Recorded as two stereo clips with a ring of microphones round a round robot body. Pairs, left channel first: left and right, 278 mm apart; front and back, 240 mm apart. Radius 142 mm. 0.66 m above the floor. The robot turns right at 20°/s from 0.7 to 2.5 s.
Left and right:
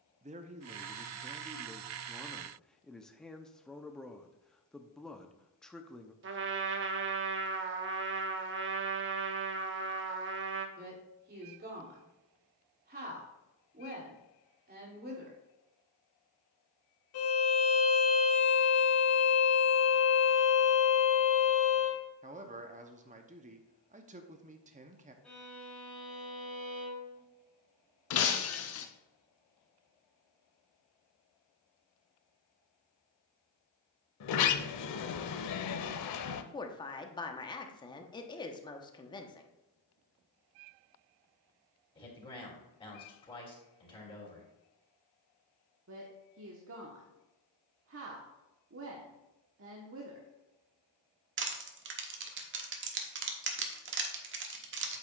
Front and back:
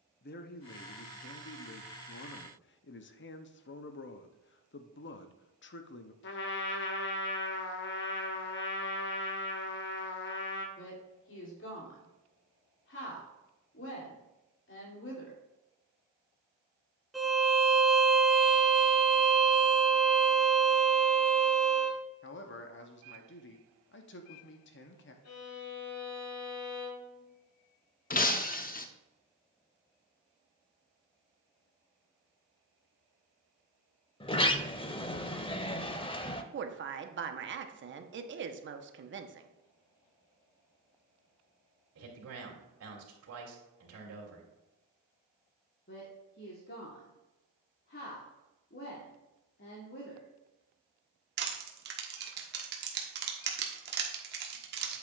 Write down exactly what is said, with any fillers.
There he lay with his bandy legs drawn out and his hands thrown abroad, the blood trickling. But he is gone. How? When? And whither? However, as was my duty, I took with me ten cans. Fortified by my accent, it is most convincing. It hit the ground, bounced twice, and turned over. But he is gone. How? When? And whither?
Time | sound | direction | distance
0.2 | a man speaking | 35° right | 0.7 m
6.2 | a trumpet | 45° right | 0.8 m
10.8 | a woman speaking | 35° right | 2.5 m
17.1 | a violin | 90° left | 1.5 m
22.2 | a man speaking | 30° right | 0.8 m
25.2 | a violin | 5° left | 3.5 m
28.1 | breaking glass | 55° left | 0.9 m
34.2 | a sliding door | 65° left | 0.6 m
36.5 | a woman speaking | 160° left | 1.0 m
42.0 | a man speaking | 160° left | 3 m
45.9 | a woman speaking | 50° right | 1.2 m
51.4 | crushing | 135° right | 1.2 m